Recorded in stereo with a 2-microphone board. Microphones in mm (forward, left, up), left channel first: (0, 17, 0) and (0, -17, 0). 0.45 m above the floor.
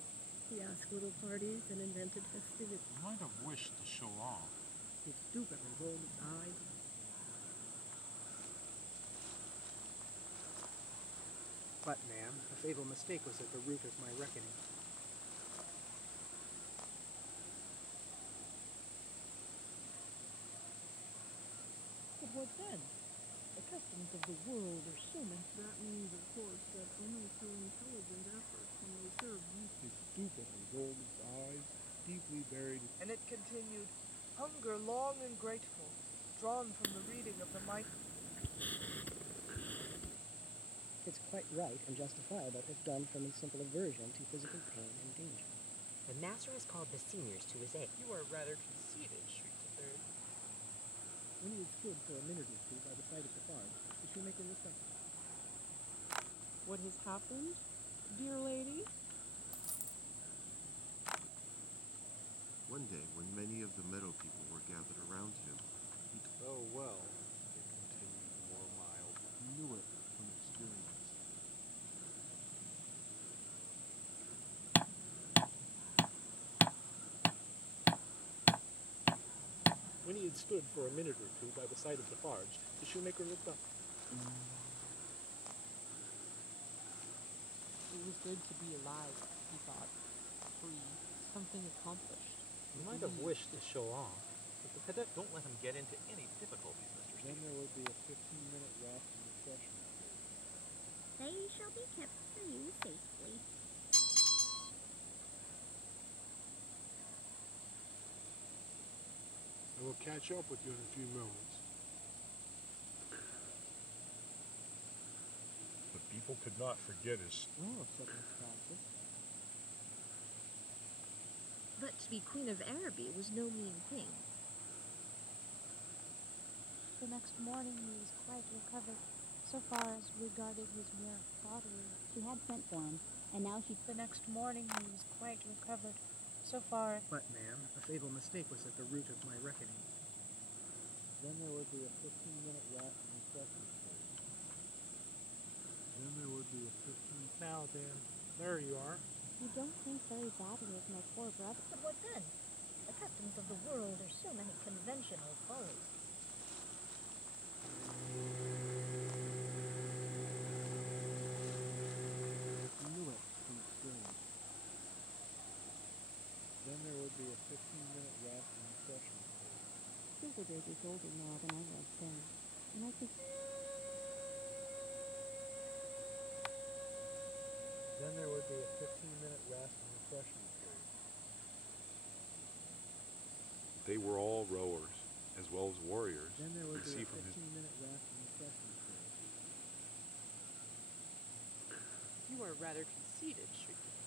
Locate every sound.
0.5 s a woman speaking: 75° left (ahead or behind)
2.9 s a man speaking: 20° left (ahead or behind)
5.0 s a man speaking: 50° left (ahead or behind)
11.9 s a man speaking: 20° right (ahead or behind)
22.2 s a woman speaking: 65° left (ahead or behind)
25.5 s a woman speaking: 50° right (ahead or behind)
29.8 s a man speaking: 40° right (ahead or behind)
33.0 s a woman speaking: 15° right (ahead or behind)
36.8 s writing: 60° left (ahead or behind)
41.1 s a man speaking: 15° left (ahead or behind)
46.1 s a woman speaking: 5° left (ahead or behind)
48.0 s a woman speaking: 15° left (ahead or behind)
51.4 s a man speaking: 80° left
56.7 s a woman speaking: 80° left
59.5 s a dropped coin: 5° right (ahead or behind)
62.7 s a man speaking: 5° right (ahead or behind)
66.4 s a man speaking: 20° left (ahead or behind)
69.4 s a man speaking: centre (ahead or behind)
74.8 s hammering: 75° left (ahead or behind)
80.0 s a man speaking: centre (ahead or behind)
84.1 s a guitar: 30° right (ahead or behind)
87.9 s a woman speaking: 55° left (ahead or behind)
92.7 s a man speaking: 30° right (ahead or behind)
95.2 s a man speaking: 15° right (ahead or behind)
97.2 s a man speaking: 5° right (ahead or behind)
101.2 s a woman speaking: 60° left (ahead or behind)
103.9 s a bell: 35° left (ahead or behind)
109.8 s a man speaking: 30° right (ahead or behind)
115.9 s a man speaking: 30° left (ahead or behind)
117.6 s a man speaking: 40° right (ahead or behind)
121.8 s a woman speaking: 25° left (ahead or behind)
127.0 s a woman speaking: 30° right (ahead or behind)
132.1 s a woman speaking: 30° right (ahead or behind)
133.9 s a woman speaking: 40° right (ahead or behind)
137.1 s a man speaking: 20° right (ahead or behind)
141.2 s a man speaking: 15° right (ahead or behind)
145.9 s a man speaking: 65° left (ahead or behind)
147.4 s a man speaking: 30° right (ahead or behind)
149.4 s a woman speaking: 60° left (ahead or behind)
151.7 s a woman speaking: 55° right (ahead or behind)
157.6 s a microwave: 15° left (ahead or behind)
162.8 s a man speaking: 55° left (ahead or behind)
166.6 s a man speaking: 50° left (ahead or behind)
170.2 s a woman speaking: 55° left (ahead or behind)
173.2 s a flute: 20° right (ahead or behind)
178.0 s a man speaking: 35° left (ahead or behind)
183.8 s a man speaking: 15° right (ahead or behind)
186.4 s a man speaking: 70° right (ahead or behind)
192.3 s a woman speaking: 15° right (ahead or behind)